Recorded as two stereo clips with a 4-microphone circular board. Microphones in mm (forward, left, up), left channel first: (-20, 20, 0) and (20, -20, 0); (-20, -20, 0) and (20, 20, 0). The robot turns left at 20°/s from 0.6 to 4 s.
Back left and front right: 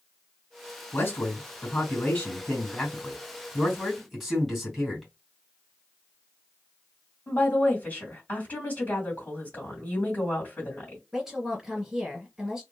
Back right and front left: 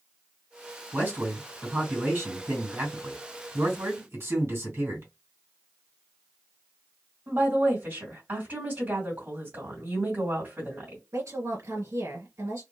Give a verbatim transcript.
Westward, the population thinned rapidly. Northward, it soon disappeared. By the way, Fisher, after Mister Gathercole has gone, you may go out for the night. Rachel won't come here unless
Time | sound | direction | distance
0.9 | a man speaking | 105° left | 2.5 m
7.3 | a woman speaking | 90° left | 2 m
11.1 | a woman speaking | 35° left | 2.0 m